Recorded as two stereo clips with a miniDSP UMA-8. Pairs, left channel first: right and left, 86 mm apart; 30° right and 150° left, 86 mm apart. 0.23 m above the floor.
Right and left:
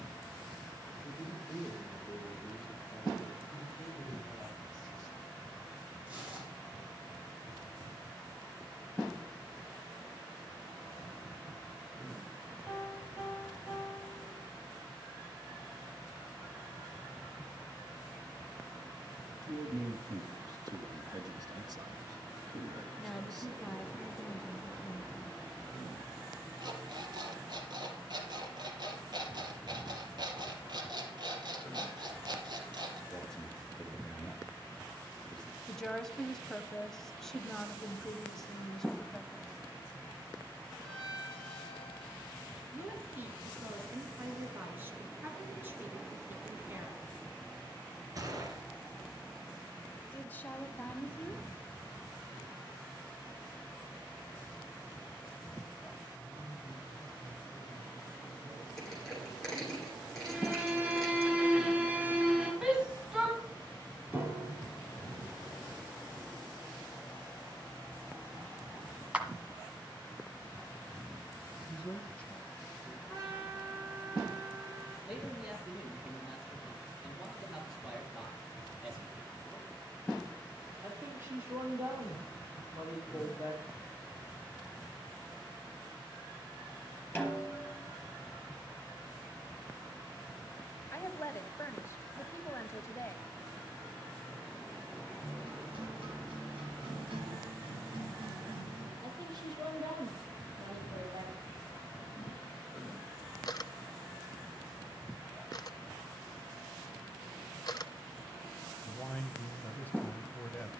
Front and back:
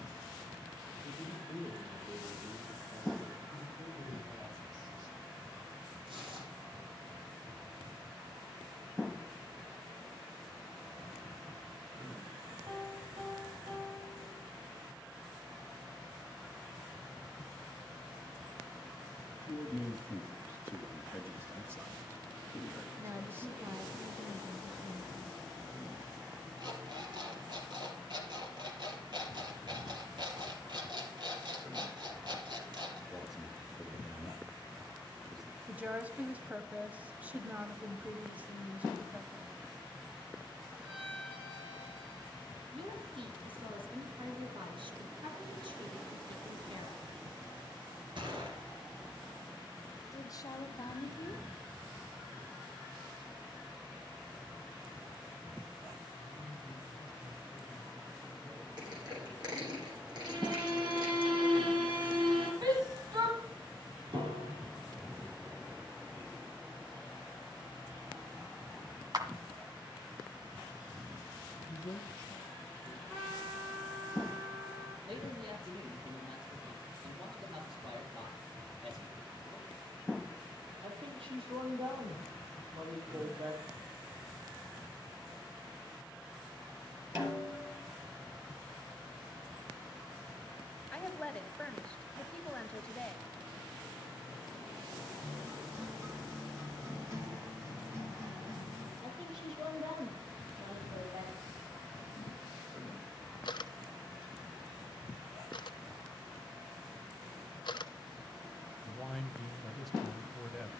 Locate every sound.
0.9 s a man speaking: 175° left, 4.5 m
3.5 s a man speaking: 170° right, 6.5 m
6.0 s tearing paper: 165° left, 7.5 m
12.7 s a piano: 160° left, 6.5 m
19.4 s a man speaking: 90° left, 1.8 m
23.0 s a woman speaking: straight behind, 1.4 m
26.6 s an alarm clock: 120° left, 3 m
33.1 s a man speaking: 175° right, 4 m
35.7 s a woman speaking: 170° right, 1.0 m
40.8 s a violin: 130° left, 9.5 m
42.7 s a woman speaking: 155° left, 3.5 m
48.1 s a gunshot: 130° left, 3 m
50.0 s a woman speaking: 30° right, 1.7 m
56.2 s a man speaking: 60° left, 2 m
58.8 s crushing: 175° right, 9.5 m
60.3 s a violin: 165° left, 4 m
62.6 s a shout: 170° left, 1.6 m
64.1 s a piano: 155° left, 2.5 m
69.1 s a clap: 160° left, 1.8 m
71.6 s a man speaking: 30° right, 1.0 m
73.1 s a trumpet: 145° left, 9.5 m
75.0 s a man speaking: 175° left, 4.5 m
80.8 s a woman speaking: 155° left, 5.5 m
87.2 s a snare drum: 160° right, 5 m
90.9 s a woman speaking: 95° right, 1.1 m
95.2 s a guitar: 95° left, 6 m
99.0 s a woman speaking: 120° left, 6.5 m
102.0 s a camera shutter: 55° right, 0.8 m
108.8 s a man speaking: 115° right, 1.0 m